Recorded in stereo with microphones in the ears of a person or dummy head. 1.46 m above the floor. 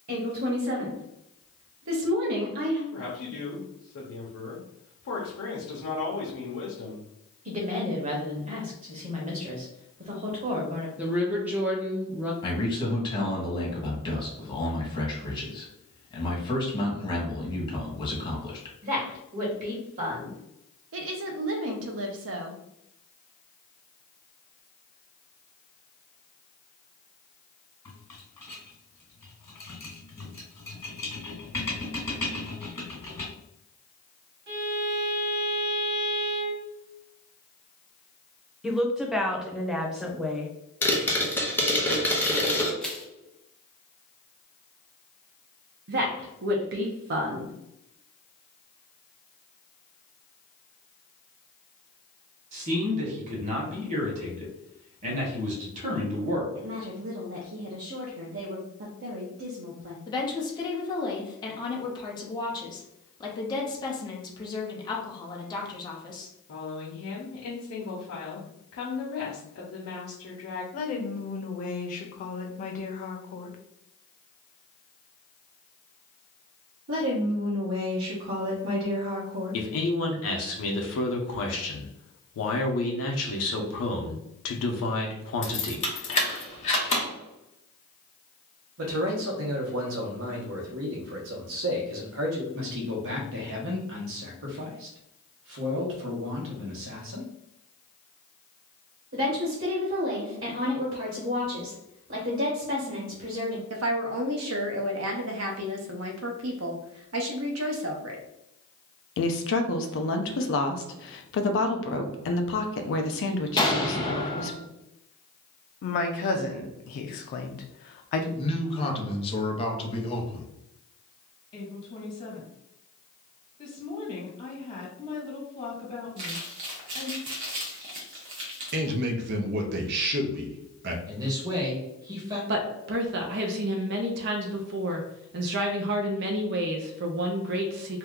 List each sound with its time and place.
0.1 s a woman speaking: 50° right (ahead or behind), 1.2 m; by 2.8 s 45° right (ahead or behind), 0.9 m
2.9 s a man speaking: 70° left (ahead or behind), 0.8 m
7.5 s a woman speaking: 40° right (ahead or behind), 0.8 m
11.0 s a woman speaking: 10° right (ahead or behind), 0.6 m
12.4 s a man speaking: 30° left (ahead or behind), 1.5 m
18.8 s a woman speaking: 55° right (ahead or behind), 1.5 m
20.9 s a woman speaking: 75° right (ahead or behind), 0.6 m
27.9 s a rattle: 15° left (ahead or behind), 1.9 m
34.5 s a violin: 55° right (ahead or behind), 1.6 m
38.6 s a woman speaking: centre (ahead or behind), 0.6 m
40.8 s a pop: 15° left (ahead or behind), 0.8 m
42.8 s crushing: 5° left (ahead or behind), 0.6 m
45.9 s a woman speaking: 55° right (ahead or behind), 0.5 m
52.5 s a man speaking: 40° right (ahead or behind), 1.3 m
56.5 s a woman speaking: 50° right (ahead or behind), 0.6 m
60.1 s a woman speaking: 25° left (ahead or behind), 0.9 m
66.5 s a woman speaking: 70° left (ahead or behind), 0.9 m
70.7 s a woman speaking: 45° left (ahead or behind), 0.6 m
76.9 s a woman speaking: 75° right (ahead or behind), 0.9 m
79.5 s a man speaking: 80° left, 0.8 m
85.4 s keys jangling: 40° left (ahead or behind), 0.9 m
88.8 s a man speaking: 80° right, 0.9 m
92.5 s a man speaking: 70° right (ahead or behind), 1.0 m
99.1 s a woman speaking: 65° right (ahead or behind), 1.1 m
103.7 s a woman speaking: 85° right, 0.7 m
109.2 s a woman speaking: 75° left (ahead or behind), 0.6 m
113.6 s an explosion: 25° left (ahead or behind), 0.7 m
115.8 s a man speaking: 45° left (ahead or behind), 0.5 m
118.3 s a man speaking: 30° left (ahead or behind), 0.7 m
121.5 s a woman speaking: 30° left (ahead or behind), 1.5 m
126.2 s crumpling: 25° right (ahead or behind), 0.7 m
128.7 s a man speaking: 60° right (ahead or behind), 0.7 m
131.1 s a man speaking: 20° right (ahead or behind), 1.1 m
132.5 s a woman speaking: 65° right (ahead or behind), 0.5 m